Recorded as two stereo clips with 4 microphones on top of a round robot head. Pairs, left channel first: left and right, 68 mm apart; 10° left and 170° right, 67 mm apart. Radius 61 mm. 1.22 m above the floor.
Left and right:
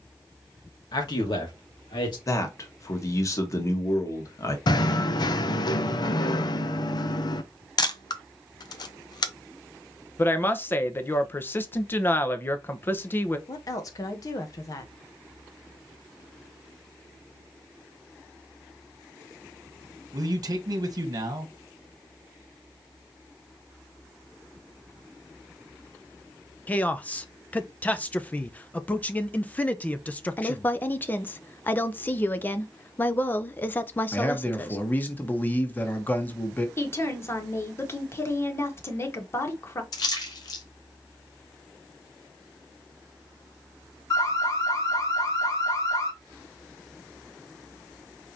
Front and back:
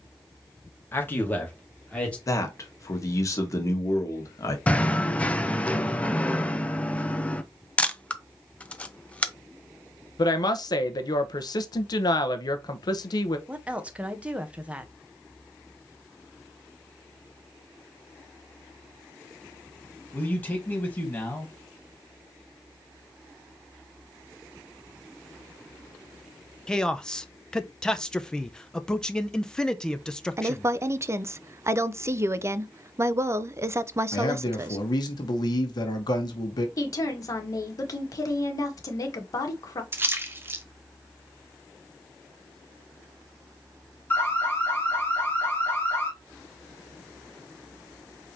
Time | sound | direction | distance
0.9 | a man speaking | 65° left | 1.7 m
2.3 | a man speaking | 50° left | 1.7 m
4.7 | knocking | 80° left | 0.6 m
7.8 | a camera shutter | 80° left | 0.8 m
10.2 | a woman speaking | 30° left | 0.9 m
13.5 | a woman speaking | 120° left | 1.1 m
20.1 | a man speaking | 55° right | 1.1 m
26.7 | a man speaking | 70° left | 0.6 m
30.4 | a woman speaking | 150° left | 0.5 m
34.1 | a man speaking | 25° left | 1.2 m
36.8 | a woman speaking | 40° left | 1.7 m
39.9 | a splash | 135° left | 1.0 m
44.1 | an alarm | 65° left | 2.5 m